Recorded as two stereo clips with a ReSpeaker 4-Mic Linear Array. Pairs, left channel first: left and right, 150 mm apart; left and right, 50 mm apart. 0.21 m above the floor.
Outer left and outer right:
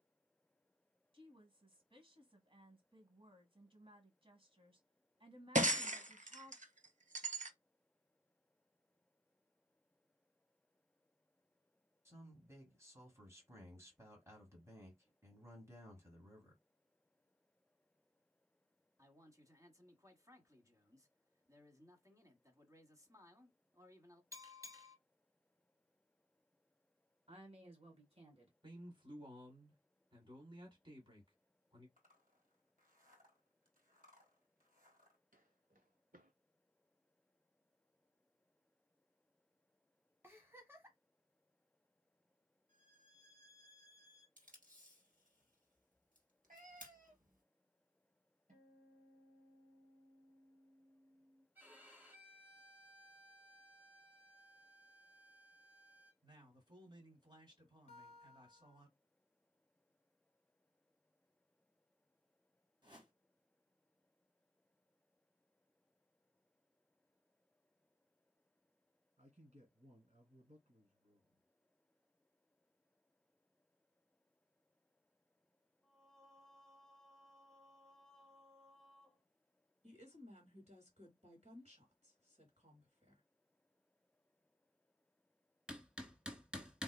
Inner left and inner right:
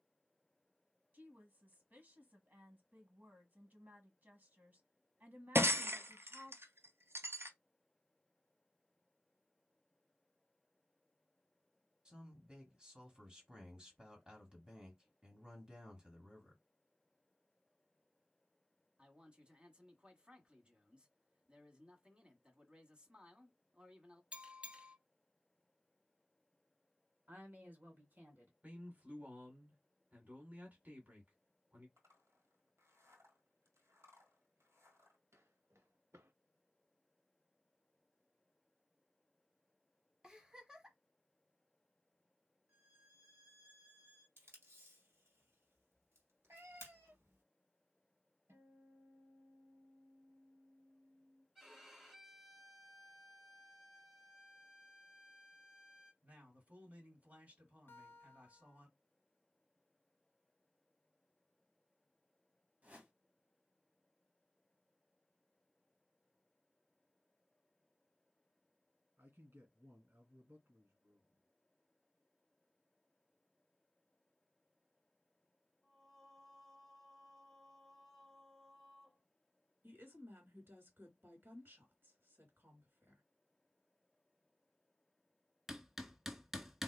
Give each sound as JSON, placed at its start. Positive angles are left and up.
{"t": 1.1, "sound": "a woman speaking", "side_deg": -40, "distance_m": 1.3}
{"t": 5.5, "sound": "breaking glass", "side_deg": -60, "distance_m": 0.6}
{"t": 12.1, "sound": "a man speaking", "side_deg": -20, "distance_m": 1.7}
{"t": 19.0, "sound": "a man speaking", "side_deg": -25, "distance_m": 1.3}
{"t": 24.3, "sound": "a bell", "side_deg": -25, "distance_m": 0.7}
{"t": 27.3, "sound": "a woman speaking", "side_deg": -45, "distance_m": 2.5}
{"t": 28.6, "sound": "a man speaking", "side_deg": -35, "distance_m": 2.0}
{"t": 32.0, "sound": "a zipper", "side_deg": -85, "distance_m": 1.6}
{"t": 35.3, "sound": "footsteps", "side_deg": -80, "distance_m": 1.5}
{"t": 40.2, "sound": "a giggle", "side_deg": -15, "distance_m": 1.3}
{"t": 42.7, "sound": "a violin", "side_deg": -75, "distance_m": 1.8}
{"t": 44.4, "sound": "tape being pulled", "side_deg": -70, "distance_m": 2.0}
{"t": 46.4, "sound": "a cat meowing", "side_deg": -75, "distance_m": 2.0}
{"t": 48.5, "sound": "a guitar", "side_deg": -70, "distance_m": 2.5}
{"t": 51.5, "sound": "a violin", "side_deg": -10, "distance_m": 1.3}
{"t": 56.2, "sound": "a man speaking", "side_deg": -35, "distance_m": 2.0}
{"t": 57.9, "sound": "a guitar", "side_deg": 55, "distance_m": 0.8}
{"t": 62.8, "sound": "a whoosh", "side_deg": -35, "distance_m": 1.6}
{"t": 69.2, "sound": "a man speaking", "side_deg": -55, "distance_m": 1.9}
{"t": 75.8, "sound": "singing", "side_deg": 5, "distance_m": 0.9}
{"t": 79.8, "sound": "a woman speaking", "side_deg": -50, "distance_m": 2.5}
{"t": 85.7, "sound": "hammering", "side_deg": -5, "distance_m": 0.8}